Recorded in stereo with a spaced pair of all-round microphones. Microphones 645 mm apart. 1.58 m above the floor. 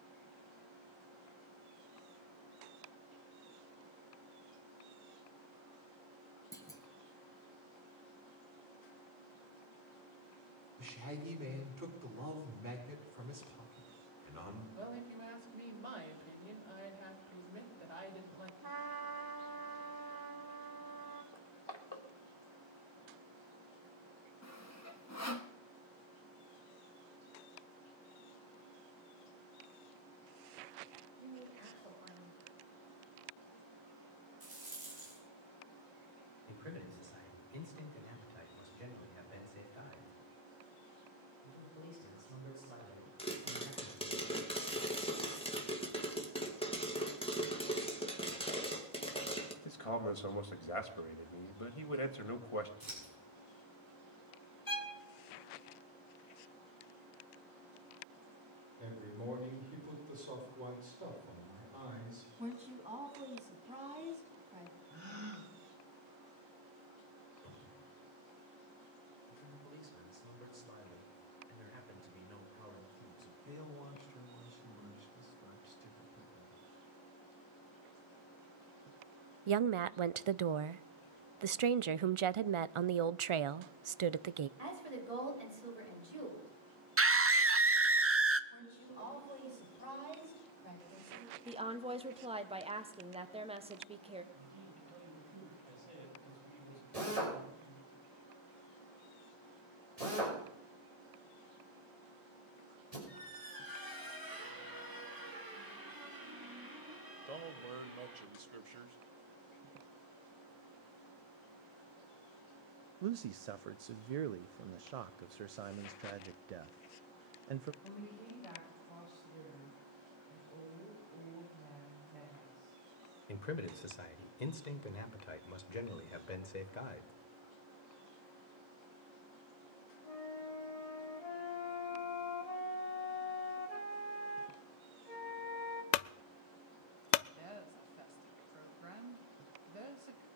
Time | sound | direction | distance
6.5 | a clunk | 5° left (ahead or behind) | 1.3 m
10.8 | a man speaking | 30° right (ahead or behind) | 5 m
14.7 | a woman speaking | 75° right (ahead or behind) | 3.5 m
18.6 | a trumpet | 30° right (ahead or behind) | 1.2 m
21.3 | crushing | 35° left (ahead or behind) | 2 m
24.4 | sawing | 25° left (ahead or behind) | 1.2 m
31.2 | a woman speaking | 70° right (ahead or behind) | 3.5 m
34.4 | a rattle | 80° right | 5 m
36.5 | a man speaking | 85° right | 5.5 m
41.4 | a man speaking | 85° right | 7.5 m
43.2 | a pop | 10° left (ahead or behind) | 2.0 m
49.6 | a man speaking | 50° left (ahead or behind) | 1.8 m
52.8 | scissors | 55° right (ahead or behind) | 7 m
54.7 | a violin | 30° left (ahead or behind) | 1.7 m
58.8 | a man speaking | 35° right (ahead or behind) | 5.5 m
62.4 | a woman speaking | 10° right (ahead or behind) | 4 m
64.9 | a gasp | 35° right (ahead or behind) | 4 m
67.4 | a cupboard door | 80° right | 7 m
69.3 | a man speaking | 75° right (ahead or behind) | 6 m
73.5 | a man speaking | 25° right (ahead or behind) | 3.5 m
79.5 | a woman speaking | 50° right (ahead or behind) | 0.5 m
84.6 | a woman speaking | 60° right (ahead or behind) | 4.5 m
87.0 | a scream | 20° right (ahead or behind) | 0.9 m
88.5 | a woman speaking | 35° right (ahead or behind) | 6.5 m
91.5 | a woman speaking | 10° right (ahead or behind) | 1.3 m
94.3 | a man speaking | 50° right (ahead or behind) | 8 m
96.9 | a drill | 60° right (ahead or behind) | 5.5 m
103.1 | a squeak | 30° right (ahead or behind) | 2.5 m
107.3 | a man speaking | 60° right (ahead or behind) | 1.3 m
113.0 | a man speaking | 70° right (ahead or behind) | 0.5 m
117.8 | a woman speaking | 65° right (ahead or behind) | 7.5 m
123.3 | a man speaking | 85° left | 1.4 m
130.0 | a flute | 60° left (ahead or behind) | 2 m
135.9 | a clunk | 85° left | 0.6 m
137.3 | a woman speaking | 50° right (ahead or behind) | 2 m